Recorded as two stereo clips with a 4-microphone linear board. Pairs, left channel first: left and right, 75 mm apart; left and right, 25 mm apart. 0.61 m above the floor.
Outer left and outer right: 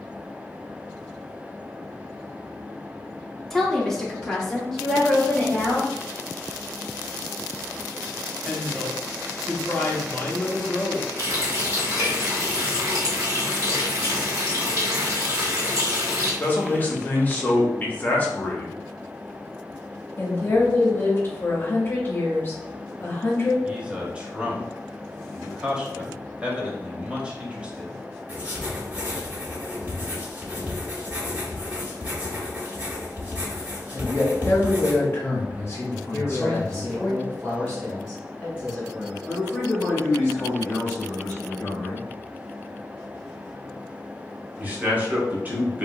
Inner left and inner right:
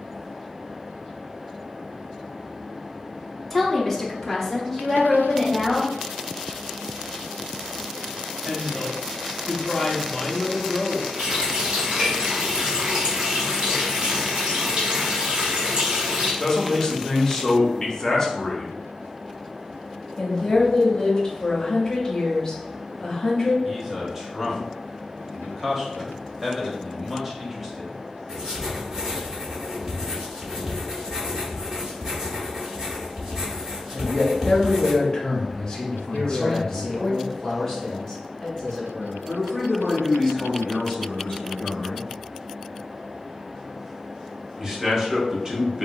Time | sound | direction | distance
3.5 | a woman speaking | 5° left (ahead or behind) | 0.6 m
8.4 | a woman speaking | 15° left (ahead or behind) | 0.6 m
11.2 | a running tap | 45° right (ahead or behind) | 1.1 m
16.4 | a man speaking | 25° left (ahead or behind) | 0.7 m
20.2 | a woman speaking | 30° left (ahead or behind) | 0.8 m
23.6 | a man speaking | 15° right (ahead or behind) | 0.8 m
28.3 | writing | 25° right (ahead or behind) | 1.8 m
33.9 | a man speaking | 35° left (ahead or behind) | 0.9 m
36.1 | a man speaking | 15° left (ahead or behind) | 1.4 m
39.3 | a man speaking | 20° left (ahead or behind) | 1.0 m
44.6 | a man speaking | 25° right (ahead or behind) | 0.8 m